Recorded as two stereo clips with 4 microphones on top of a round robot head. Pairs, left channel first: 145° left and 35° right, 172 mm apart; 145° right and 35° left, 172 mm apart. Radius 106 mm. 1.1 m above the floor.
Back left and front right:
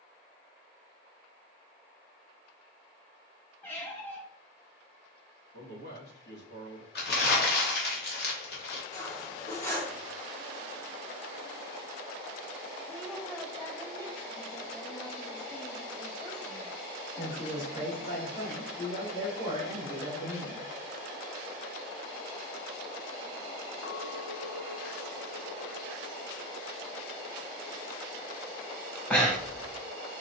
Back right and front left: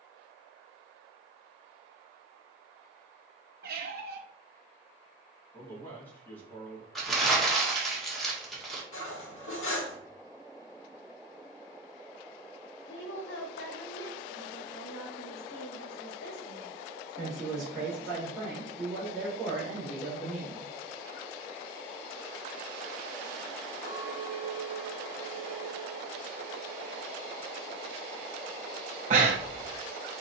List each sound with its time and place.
3.6 s a squeak: 70° left, 0.6 m
5.5 s a man speaking: 135° left, 2 m
7.0 s crumpling: 125° left, 1.6 m
8.9 s cutlery clinking: 140° right, 1.2 m
12.9 s a woman speaking: 135° right, 1.4 m
17.2 s a man speaking: 120° left, 2 m
23.8 s a clink: 150° left, 1.7 m
29.1 s breathing: 65° left, 0.5 m